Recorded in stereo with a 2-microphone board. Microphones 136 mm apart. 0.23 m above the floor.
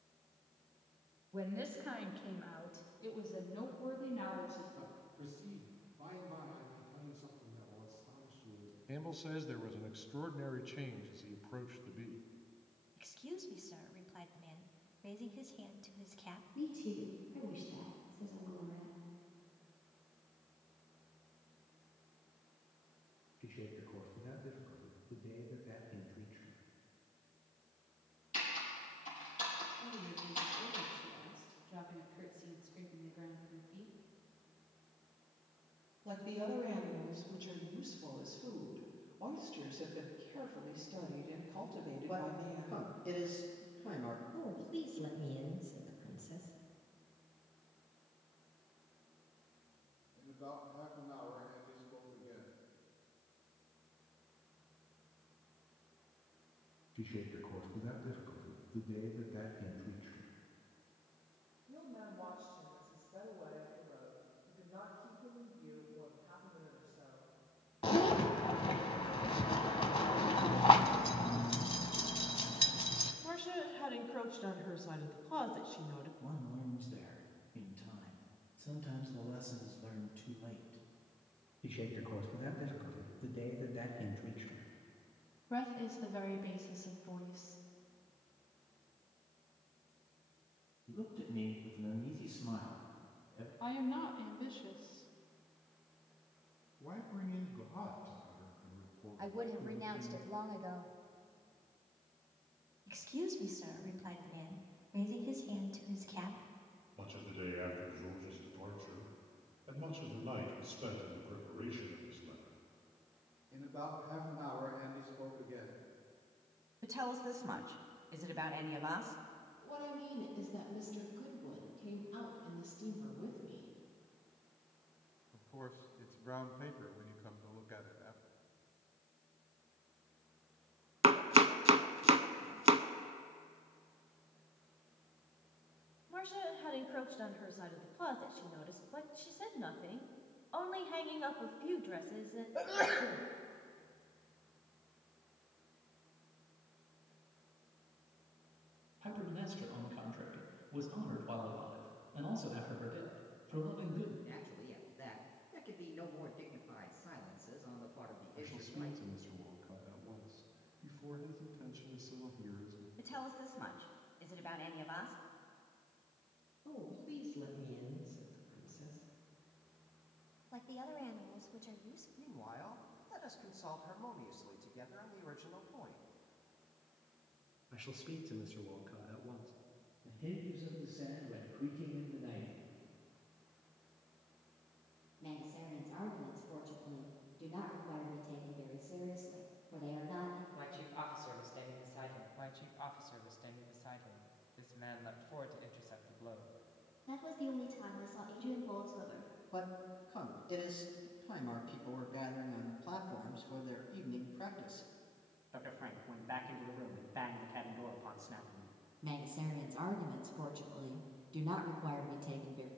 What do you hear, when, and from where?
1.3 s a woman speaking: 30° right (ahead or behind), 1.4 m; by 4.7 s 55° left (ahead or behind), 2.5 m
4.8 s a man speaking: 45° right (ahead or behind), 2.5 m
8.9 s a man speaking: centre (ahead or behind), 1.0 m
13.0 s a woman speaking: centre (ahead or behind), 1.0 m
16.6 s a woman speaking: 70° left (ahead or behind), 3.5 m
23.4 s a man speaking: 75° left (ahead or behind), 3.5 m
28.3 s typing on a keyboard: 70° left (ahead or behind), 5.5 m
29.8 s a woman speaking: 10° right (ahead or behind), 5.5 m
36.0 s a woman speaking: 35° right (ahead or behind), 4.5 m
42.1 s a man speaking: 10° left (ahead or behind), 4.5 m
44.3 s a woman speaking: 55° left (ahead or behind), 3.5 m
50.2 s a man speaking: 40° left (ahead or behind), 5.5 m
57.0 s a man speaking: 45° left (ahead or behind), 2 m
61.7 s a woman speaking: 30° right (ahead or behind), 5 m
67.8 s a zipper: 45° left (ahead or behind), 0.8 m
73.2 s a woman speaking: 10° left (ahead or behind), 1.4 m
76.2 s a man speaking: 10° left (ahead or behind), 4 m
81.6 s a man speaking: 45° left (ahead or behind), 3 m
85.5 s a woman speaking: 25° left (ahead or behind), 1.1 m
90.9 s a man speaking: 30° left (ahead or behind), 2.5 m
93.6 s a woman speaking: 40° left (ahead or behind), 1.3 m
96.8 s a man speaking: 20° left (ahead or behind), 1.6 m
99.2 s a woman speaking: 25° right (ahead or behind), 1.1 m
102.9 s a woman speaking: 25° right (ahead or behind), 1.8 m
107.0 s a man speaking: 45° right (ahead or behind), 6.5 m
113.5 s a man speaking: 25° right (ahead or behind), 4.5 m
116.8 s a woman speaking: 25° right (ahead or behind), 1.3 m
119.6 s a woman speaking: 60° left (ahead or behind), 6.5 m
125.3 s a man speaking: 20° left (ahead or behind), 0.9 m
131.0 s chopping: 50° right (ahead or behind), 0.5 m
136.1 s a woman speaking: 10° left (ahead or behind), 1.0 m
142.6 s a sneeze: centre (ahead or behind), 1.0 m
149.0 s a man speaking: 55° right (ahead or behind), 4 m
154.2 s a man speaking: 15° left (ahead or behind), 2.5 m
158.3 s a man speaking: 30° right (ahead or behind), 1.5 m
163.0 s a woman speaking: 20° left (ahead or behind), 1.1 m
166.7 s a woman speaking: 65° left (ahead or behind), 4 m
170.5 s a woman speaking: 20° left (ahead or behind), 1.0 m
172.2 s a man speaking: 25° left (ahead or behind), 1.2 m
177.7 s a man speaking: 5° right (ahead or behind), 2.5 m
180.0 s a man speaking: 15° right (ahead or behind), 6 m
185.2 s a woman speaking: 50° left (ahead or behind), 4.5 m
190.5 s a man speaking: 40° left (ahead or behind), 4 m
192.4 s a man speaking: 35° left (ahead or behind), 1.3 m
197.1 s a woman speaking: 45° left (ahead or behind), 1.7 m
199.5 s a man speaking: 40° left (ahead or behind), 1.9 m
205.5 s a man speaking: 25° right (ahead or behind), 1.4 m
209.0 s a woman speaking: 40° right (ahead or behind), 1.8 m